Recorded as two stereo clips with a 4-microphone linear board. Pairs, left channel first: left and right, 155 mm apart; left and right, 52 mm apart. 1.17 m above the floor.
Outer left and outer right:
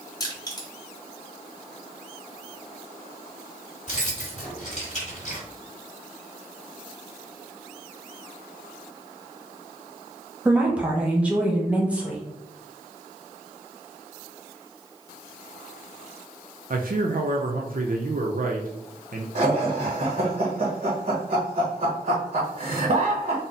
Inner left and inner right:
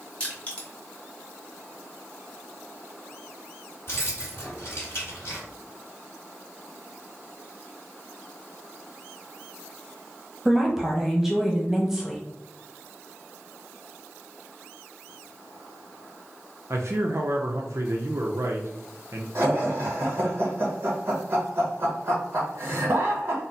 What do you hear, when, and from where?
0.2 s crushing: 25° left (ahead or behind), 1.5 m
3.9 s keys jangling: 50° left (ahead or behind), 2 m
10.4 s a woman speaking: 10° right (ahead or behind), 1.1 m
16.7 s a man speaking: 65° right (ahead or behind), 0.5 m
19.4 s laughter: 45° right (ahead or behind), 1.1 m